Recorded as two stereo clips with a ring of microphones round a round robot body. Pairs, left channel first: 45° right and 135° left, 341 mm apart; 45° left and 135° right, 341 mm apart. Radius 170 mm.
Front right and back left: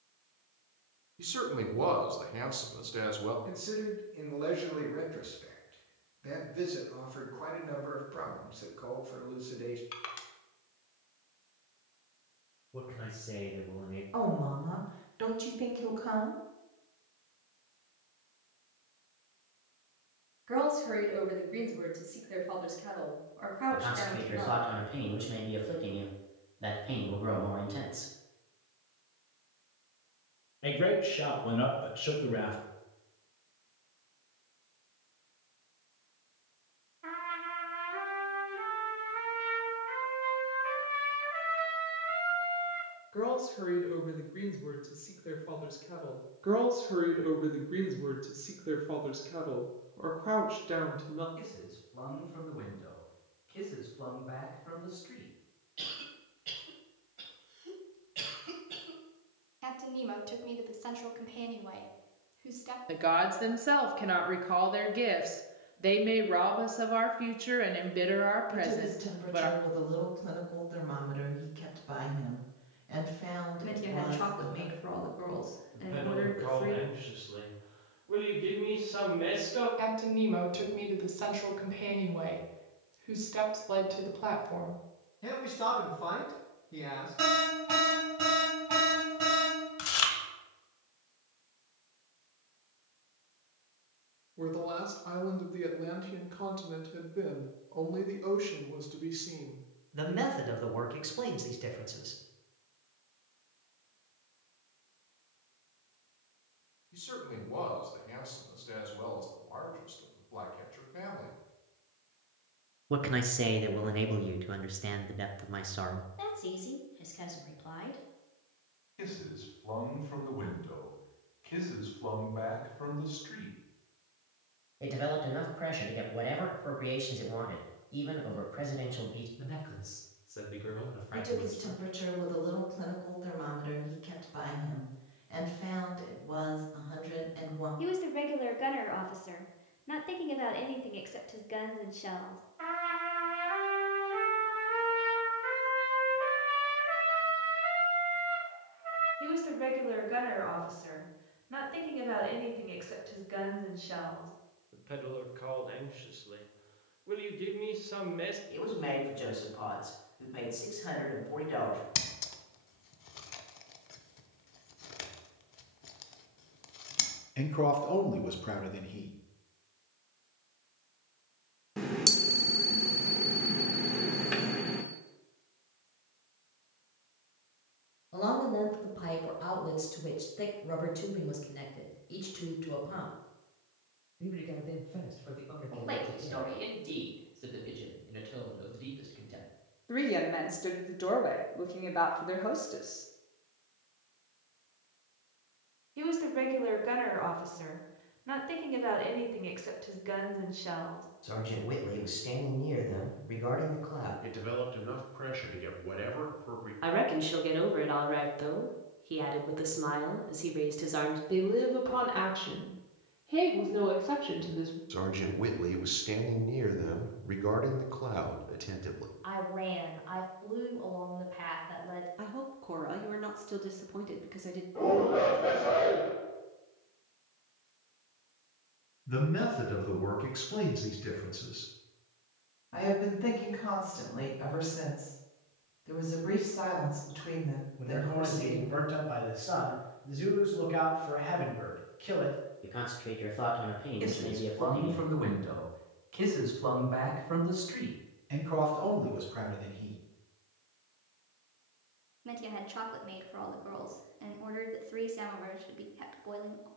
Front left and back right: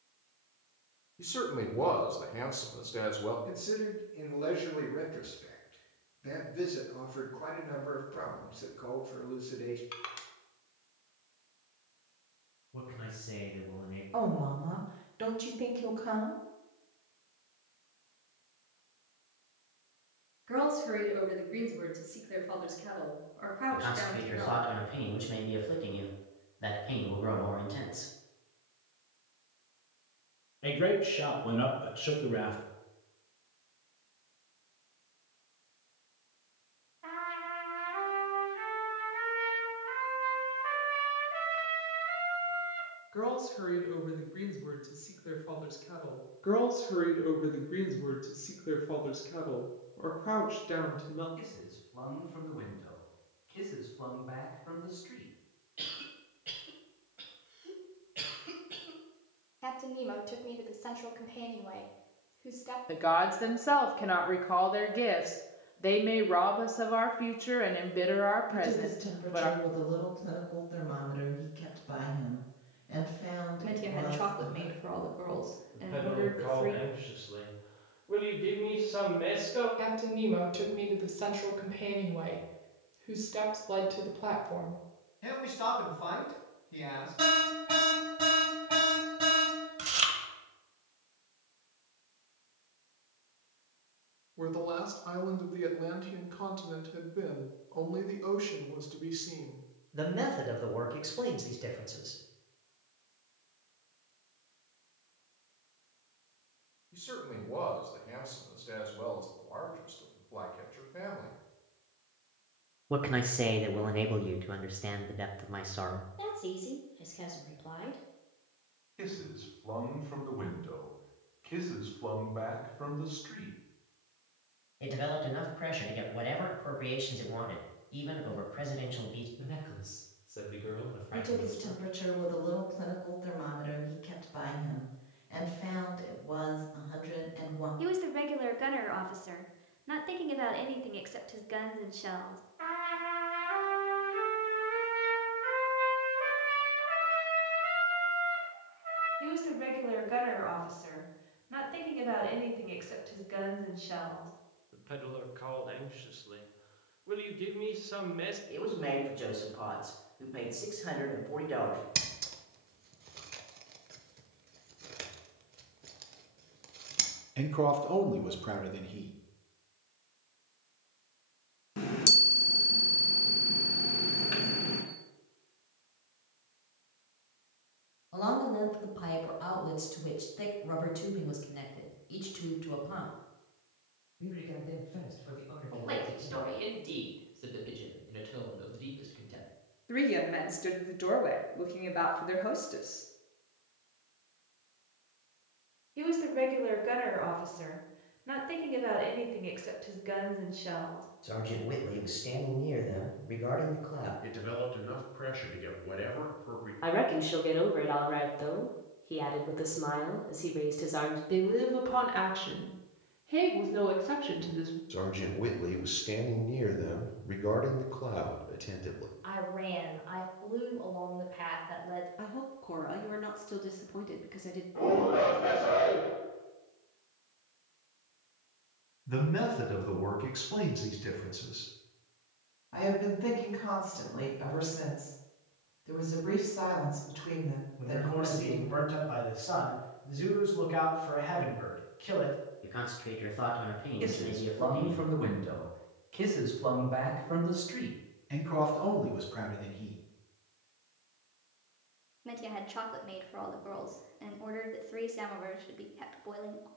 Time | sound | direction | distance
1.2 | a man speaking | 125° left | 1.3 m
3.5 | a man speaking | 110° left | 4.5 m
9.9 | crushing | straight ahead | 0.8 m
12.7 | a man speaking | 35° left | 1.7 m
14.1 | a woman speaking | 170° left | 1.5 m
20.5 | a woman speaking | 165° left | 3.5 m
23.7 | a man speaking | 60° left | 3.5 m
30.6 | a man speaking | straight ahead | 2 m
37.0 | a trumpet | 160° right | 1.8 m
43.1 | a woman speaking | 15° left | 1.9 m
46.4 | a woman speaking | 85° left | 1.0 m
51.4 | a man speaking | 15° left | 3 m
55.8 | a cough | 140° left | 3.5 m
59.6 | a woman speaking | 125° left | 1.5 m
62.9 | a woman speaking | 120° left | 0.7 m
68.5 | a woman speaking | 115° left | 4 m
73.6 | a woman speaking | 75° right | 1.3 m
75.7 | a man speaking | 140° left | 1.9 m
79.8 | a woman speaking | 155° left | 1.7 m
85.2 | a man speaking | 30° left | 3.5 m
87.2 | an alarm | 150° left | 3 m
89.8 | chewing | 65° right | 1.0 m
94.4 | a woman speaking | 170° right | 1.6 m
99.9 | a man speaking | 150° left | 1.8 m
106.9 | a man speaking | 35° right | 2.5 m
112.9 | a man speaking | 145° left | 0.9 m
116.2 | a woman speaking | 25° right | 1.4 m
119.0 | a man speaking | 50° right | 2.5 m
124.8 | a man speaking | 55° left | 2.5 m
129.4 | a man speaking | 15° right | 1.5 m
131.1 | a woman speaking | 85° left | 4 m
137.8 | a woman speaking | 105° right | 1.0 m
142.6 | a trumpet | 160° left | 2 m
149.2 | a woman speaking | straight behind | 2.5 m
154.7 | a man speaking | 170° right | 1.3 m
158.5 | a man speaking | 50° right | 2.5 m
161.9 | scissors | 70° right | 0.7 m
167.4 | a man speaking | 85° right | 0.8 m
171.8 | a chime | 45° left | 1.0 m
178.1 | a woman speaking | 15° left | 2 m
184.2 | a man speaking | 50° left | 2 m
185.7 | a man speaking | 170° right | 2 m
189.9 | a woman speaking | 20° left | 1.0 m
196.0 | a woman speaking | 160° left | 1.5 m
201.2 | a man speaking | 20° right | 1.7 m
204.2 | a man speaking | 100° left | 2 m
206.8 | a woman speaking | 125° left | 1.1 m
211.3 | a woman speaking | 160° right | 1.3 m
214.9 | a man speaking | 110° left | 1.3 m
219.2 | a woman speaking | 165° left | 2.5 m
222.2 | a woman speaking | 85° left | 0.8 m
224.8 | a shout | 40° left | 2.5 m
229.1 | a man speaking | 20° left | 4 m
232.7 | a woman speaking | 10° left | 3 m
237.8 | a man speaking | 65° left | 3.5 m
242.6 | a man speaking | 25° left | 1.0 m
244.0 | a man speaking | 160° left | 2.5 m
248.3 | a man speaking | 135° left | 3.5 m
252.2 | a woman speaking | 135° left | 1.3 m